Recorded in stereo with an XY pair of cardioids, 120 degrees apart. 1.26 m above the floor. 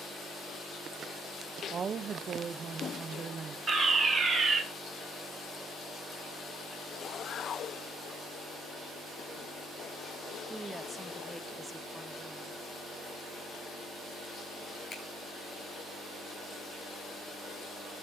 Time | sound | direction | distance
1.7 | a woman speaking | 40° right | 0.7 m
3.7 | a fire alarm | 30° right | 4 m
10.5 | a woman speaking | 5° right | 1.1 m
14.9 | a finger snap | 35° left | 7 m